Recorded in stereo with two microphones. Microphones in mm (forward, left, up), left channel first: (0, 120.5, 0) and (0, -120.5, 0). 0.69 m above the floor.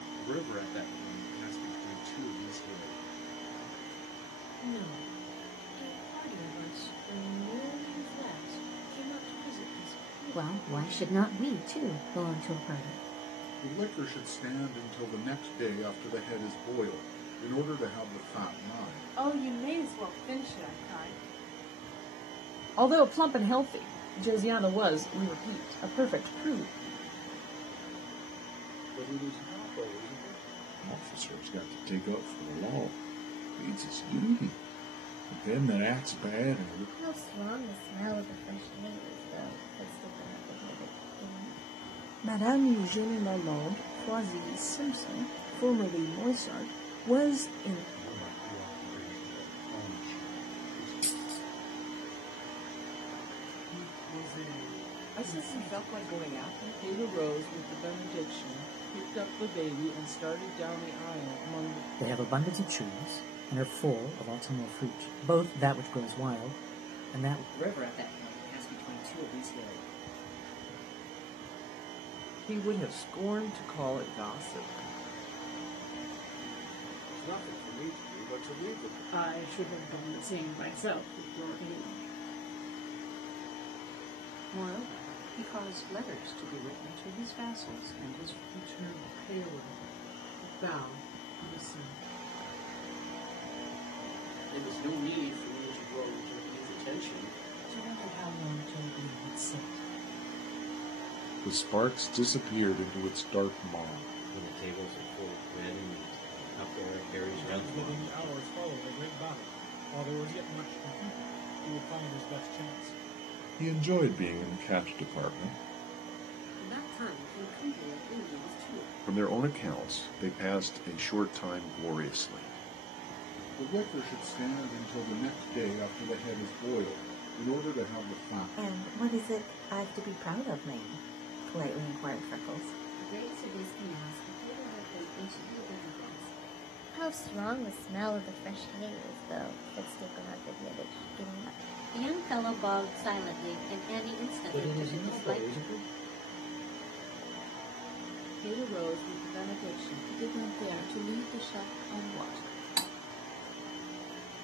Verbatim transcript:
The river at that point passed between two of these hills. No. A party of us from nearly flats came up to visit this. Well, why should not we, too, belong to a party? The liquor should stand until the next day after the head is boiled, in order to have the fat lie. Oh, you may as well finish it, I cried. Although plump and healthy, Josiana was, we repeat, a perfect prude. But it is not, though, isn't it? Officer's got to take up for the law. It's his duty. But them that acts bad and... How strong the smell of the fresh meat is, though, that's sticking up the head. Madame Eugenie Lalonde Croisy Simpson, formerly Moissart, was in... I said he felt like going out. He arose with the benediction, picked up the baby, and started down the aisle among the... They have abundance of trees, and are full of autumnal fruit, both that which grows wild, and that... The river at that point passed between two of these hills. He would have scorned to call it gossip. There's nothing for me to do but to leave it. I should have done the same myself with your aid. Moreover, he caused letters to be written to his vassals and his... He turned pale and bowed and listened. There was no need for me to draw his attention. I wonder how long Toby would sit. The sparks disappeared into its dark maw. When the tables are full of bread and meat, up there at Harry's restaurant. Within the hours following a great battle, while there was yet much to do, he would find his best chance. He enjoyed being in the cash department. From that time, he accompanied Indians too. From their own accounts, they passed a short time gloriously. The liquor should stand until the next day after the head is boiled, in order to have the fat. And what is it I've to be proud of, Maine? Politely inquired Freckles. The greatest of these canals appear to have been ancient buildings. How strong the smell of the fresh hay is, though, said Stickleheart the Village, getting up. The young fellow bowed silently, and Annie instantly took a dislike to him. Kate arose with the benediction. He did not dare to leave the shop unwatched.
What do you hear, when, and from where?
0.2 s a man speaking: 55° left (ahead or behind), 0.9 m
4.6 s a woman speaking: 50° left (ahead or behind), 1.9 m
10.3 s a woman speaking: 10° left (ahead or behind), 0.6 m
13.6 s a man speaking: 60° left (ahead or behind), 1.4 m
19.2 s a woman speaking: 5° right (ahead or behind), 2 m
22.8 s a woman speaking: 10° right (ahead or behind), 0.6 m
28.9 s a man speaking: 5° left (ahead or behind), 2 m
30.8 s a man speaking: 35° right (ahead or behind), 0.6 m
37.0 s a woman speaking: 30° right (ahead or behind), 0.9 m
42.2 s a woman speaking: 10° left (ahead or behind), 0.6 m
47.9 s a man speaking: 55° left (ahead or behind), 2.5 m
51.0 s a dropped coin: 55° left (ahead or behind), 0.8 m
53.7 s a man speaking: 60° left (ahead or behind), 3 m
55.1 s a woman speaking: 5° left (ahead or behind), 0.9 m
56.8 s a woman speaking: centre (ahead or behind), 0.8 m
62.0 s a man speaking: 10° right (ahead or behind), 0.6 m
67.5 s a man speaking: 40° left (ahead or behind), 1.4 m
72.5 s a woman speaking: centre (ahead or behind), 0.6 m
77.1 s a man speaking: 30° left (ahead or behind), 1.7 m
79.1 s a woman speaking: 55° left (ahead or behind), 1.5 m
84.5 s a woman speaking: 5° right (ahead or behind), 1.2 m
88.5 s a woman speaking: 55° left (ahead or behind), 1.9 m
94.5 s a woman speaking: 55° left (ahead or behind), 2.5 m
97.7 s a woman speaking: 15° right (ahead or behind), 1.8 m
101.5 s a man speaking: 25° left (ahead or behind), 0.6 m
104.3 s a man speaking: 55° left (ahead or behind), 2 m
107.3 s a man speaking: 25° right (ahead or behind), 0.7 m
113.6 s a man speaking: 35° right (ahead or behind), 0.6 m
116.6 s a man speaking: 50° right (ahead or behind), 1.1 m
119.1 s a man speaking: 5° left (ahead or behind), 0.6 m
123.6 s a man speaking: 40° left (ahead or behind), 1.4 m
128.6 s a woman speaking: 10° right (ahead or behind), 1.2 m
133.0 s a woman speaking: 55° left (ahead or behind), 2.5 m
136.9 s a woman speaking: centre (ahead or behind), 0.6 m
141.9 s a woman speaking: 5° right (ahead or behind), 1.4 m
144.5 s a man speaking: 40° left (ahead or behind), 1.9 m
148.4 s a woman speaking: centre (ahead or behind), 0.7 m
150.1 s a woman speaking: 20° right (ahead or behind), 1.1 m
152.8 s cutlery clinking: 15° right (ahead or behind), 0.6 m